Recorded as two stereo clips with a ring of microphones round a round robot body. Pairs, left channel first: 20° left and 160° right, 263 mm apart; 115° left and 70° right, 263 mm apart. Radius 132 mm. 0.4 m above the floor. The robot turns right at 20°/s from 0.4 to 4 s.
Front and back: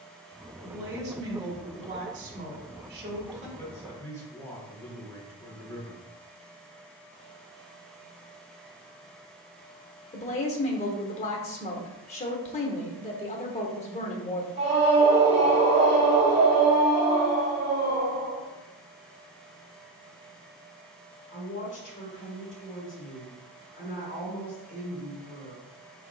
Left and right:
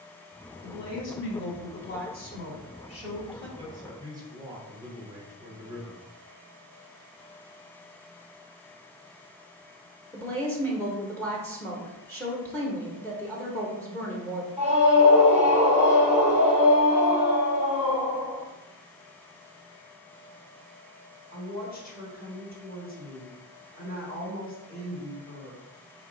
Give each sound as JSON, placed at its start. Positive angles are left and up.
{"t": 0.6, "sound": "a woman speaking", "azimuth_deg": 120, "distance_m": 1.2}
{"t": 3.6, "sound": "a man speaking", "azimuth_deg": -35, "distance_m": 1.0}
{"t": 10.1, "sound": "a woman speaking", "azimuth_deg": 40, "distance_m": 0.8}
{"t": 14.6, "sound": "a scream", "azimuth_deg": -110, "distance_m": 1.0}
{"t": 21.3, "sound": "a woman speaking", "azimuth_deg": 70, "distance_m": 1.7}